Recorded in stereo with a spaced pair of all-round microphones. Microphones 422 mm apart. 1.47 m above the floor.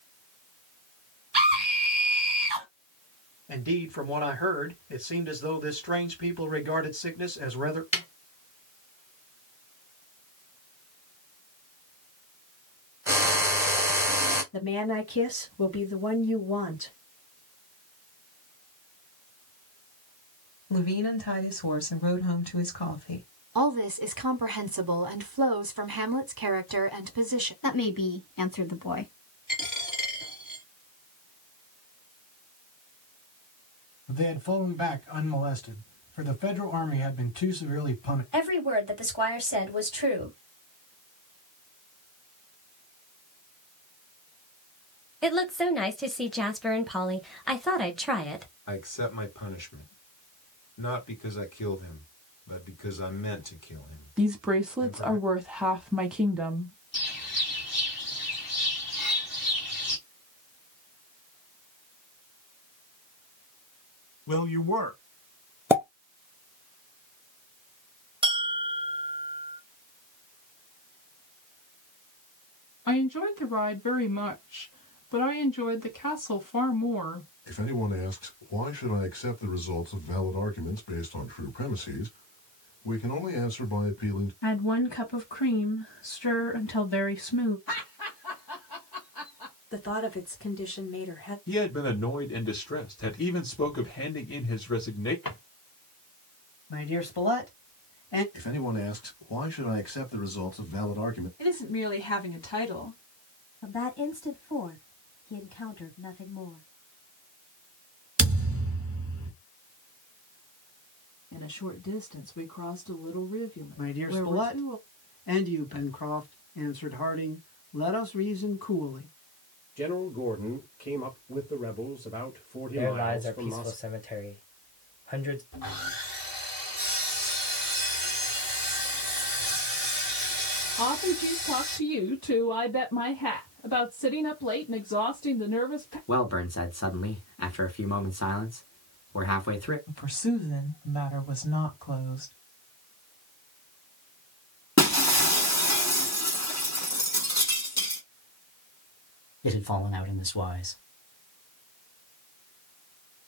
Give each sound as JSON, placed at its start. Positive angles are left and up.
{"t": 1.3, "sound": "a scream", "side_deg": -65, "distance_m": 1.0}
{"t": 3.5, "sound": "a man speaking", "side_deg": 80, "distance_m": 1.6}
{"t": 7.9, "sound": "a snare drum", "side_deg": 15, "distance_m": 1.2}
{"t": 13.1, "sound": "a drill", "side_deg": -5, "distance_m": 0.8}
{"t": 14.5, "sound": "a woman speaking", "side_deg": 55, "distance_m": 1.2}
{"t": 20.7, "sound": "a woman speaking", "side_deg": 65, "distance_m": 1.1}
{"t": 23.6, "sound": "a woman speaking", "side_deg": -55, "distance_m": 0.7}
{"t": 27.6, "sound": "a woman speaking", "side_deg": 50, "distance_m": 0.8}
{"t": 29.5, "sound": "a dropped coin", "side_deg": 45, "distance_m": 2.0}
{"t": 34.1, "sound": "a man speaking", "side_deg": 80, "distance_m": 1.7}
{"t": 38.3, "sound": "a woman speaking", "side_deg": 75, "distance_m": 1.6}
{"t": 45.2, "sound": "a woman speaking", "side_deg": 0, "distance_m": 1.0}
{"t": 48.7, "sound": "a man speaking", "side_deg": 45, "distance_m": 1.3}
{"t": 54.2, "sound": "a woman speaking", "side_deg": 0, "distance_m": 1.0}
{"t": 56.9, "sound": "a bird", "side_deg": 50, "distance_m": 1.8}
{"t": 59.0, "sound": "cutlery clinking", "side_deg": 0, "distance_m": 1.1}
{"t": 64.3, "sound": "a woman speaking", "side_deg": 50, "distance_m": 0.7}
{"t": 65.7, "sound": "a pop", "side_deg": -5, "distance_m": 0.8}
{"t": 68.2, "sound": "a bell", "side_deg": -10, "distance_m": 0.8}
{"t": 72.9, "sound": "a woman speaking", "side_deg": 50, "distance_m": 1.1}
{"t": 77.5, "sound": "a man speaking", "side_deg": 80, "distance_m": 1.2}
{"t": 84.4, "sound": "a woman speaking", "side_deg": 75, "distance_m": 1.1}
{"t": 87.7, "sound": "laughter", "side_deg": 60, "distance_m": 1.0}
{"t": 89.7, "sound": "a woman speaking", "side_deg": 30, "distance_m": 1.2}
{"t": 91.5, "sound": "a man speaking", "side_deg": 30, "distance_m": 1.5}
{"t": 95.2, "sound": "a drawer", "side_deg": 50, "distance_m": 1.2}
{"t": 96.7, "sound": "a man speaking", "side_deg": 80, "distance_m": 1.3}
{"t": 98.3, "sound": "a man speaking", "side_deg": 70, "distance_m": 1.2}
{"t": 101.4, "sound": "a woman speaking", "side_deg": 85, "distance_m": 1.6}
{"t": 103.6, "sound": "a woman speaking", "side_deg": 80, "distance_m": 1.8}
{"t": 108.2, "sound": "a thud", "side_deg": -35, "distance_m": 1.0}
{"t": 111.3, "sound": "a woman speaking", "side_deg": 45, "distance_m": 1.1}
{"t": 113.8, "sound": "a man speaking", "side_deg": 55, "distance_m": 1.0}
{"t": 119.8, "sound": "a man speaking", "side_deg": 20, "distance_m": 1.1}
{"t": 122.8, "sound": "a man speaking", "side_deg": 20, "distance_m": 1.0}
{"t": 125.5, "sound": "sawing", "side_deg": 55, "distance_m": 1.7}
{"t": 130.8, "sound": "a woman speaking", "side_deg": 65, "distance_m": 1.0}
{"t": 136.1, "sound": "a man speaking", "side_deg": 35, "distance_m": 1.0}
{"t": 139.9, "sound": "a woman speaking", "side_deg": 65, "distance_m": 1.5}
{"t": 144.8, "sound": "breaking glass", "side_deg": 40, "distance_m": 1.4}
{"t": 149.4, "sound": "a man speaking", "side_deg": 65, "distance_m": 1.0}